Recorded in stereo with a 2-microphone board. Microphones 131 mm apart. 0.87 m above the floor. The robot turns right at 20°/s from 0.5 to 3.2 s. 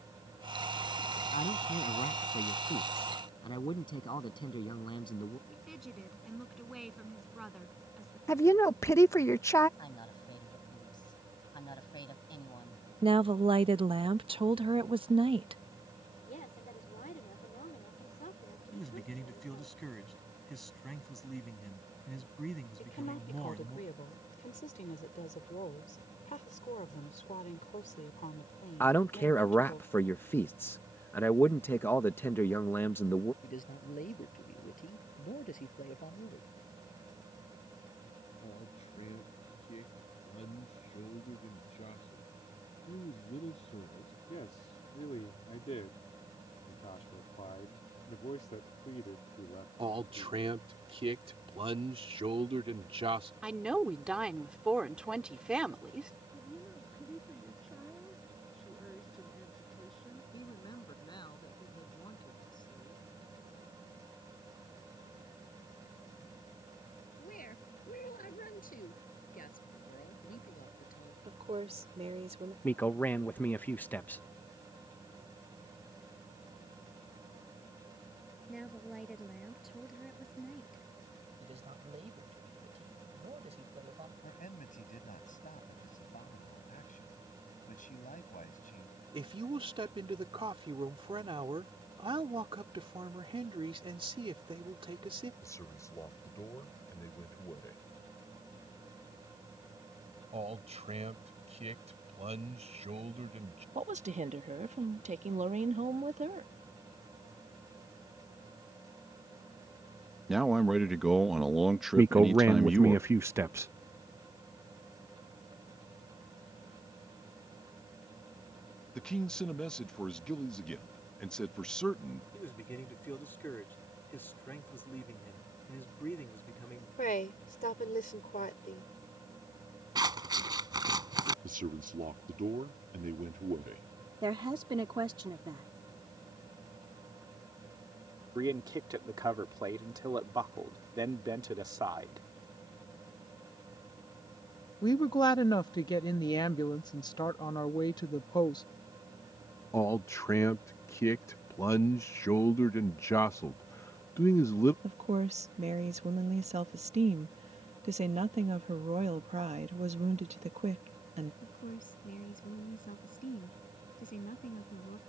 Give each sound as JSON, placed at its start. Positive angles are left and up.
{"t": 1.3, "sound": "a man speaking", "azimuth_deg": 105}
{"t": 5.5, "sound": "a woman speaking", "side_deg": 0}
{"t": 8.3, "sound": "a woman speaking", "side_deg": 20}
{"t": 9.8, "sound": "a woman speaking", "side_deg": 30}
{"t": 13.0, "sound": "a woman speaking", "side_deg": -40}
{"t": 16.2, "sound": "a woman speaking", "side_deg": 75}
{"t": 18.7, "sound": "a man speaking", "side_deg": 0}
{"t": 22.8, "sound": "a woman speaking", "side_deg": 65}
{"t": 28.8, "sound": "a man speaking", "side_deg": 15}
{"t": 33.4, "sound": "a man speaking", "side_deg": 75}
{"t": 38.4, "sound": "a man speaking", "side_deg": 50}
{"t": 44.3, "sound": "a man speaking", "side_deg": 50}
{"t": 49.8, "sound": "a man speaking", "side_deg": -40}
{"t": 53.4, "sound": "a woman speaking", "side_deg": -5}
{"t": 56.3, "sound": "a woman speaking", "side_deg": 0}
{"t": 60.3, "sound": "a woman speaking", "side_deg": 30}
{"t": 67.2, "sound": "a woman speaking", "side_deg": 90}
{"t": 71.2, "sound": "a woman speaking", "side_deg": -50}
{"t": 72.6, "sound": "a man speaking", "side_deg": 15}
{"t": 78.5, "sound": "a woman speaking", "side_deg": 0}
{"t": 81.4, "sound": "a man speaking", "side_deg": -50}
{"t": 84.2, "sound": "a man speaking", "side_deg": 75}
{"t": 89.1, "sound": "a man speaking", "side_deg": -40}
{"t": 95.4, "sound": "a man speaking", "side_deg": 20}
{"t": 100.3, "sound": "a man speaking", "side_deg": -50}
{"t": 103.8, "sound": "a woman speaking", "side_deg": -55}
{"t": 110.3, "sound": "a man speaking", "side_deg": 0}
{"t": 112.0, "sound": "a man speaking", "side_deg": -20}
{"t": 119.0, "sound": "a man speaking", "side_deg": 5}
{"t": 122.3, "sound": "a man speaking", "side_deg": 15}
{"t": 127.0, "sound": "a woman speaking", "side_deg": 80}
{"t": 129.9, "sound": "scissors", "side_deg": -30}
{"t": 131.4, "sound": "a man speaking", "side_deg": -75}
{"t": 134.2, "sound": "a woman speaking", "side_deg": -35}
{"t": 138.3, "sound": "a man speaking", "side_deg": -30}
{"t": 144.8, "sound": "a woman speaking", "side_deg": 30}
{"t": 149.7, "sound": "a man speaking", "side_deg": 20}
{"t": 154.8, "sound": "a woman speaking", "side_deg": -55}
{"t": 161.4, "sound": "a woman speaking", "side_deg": 75}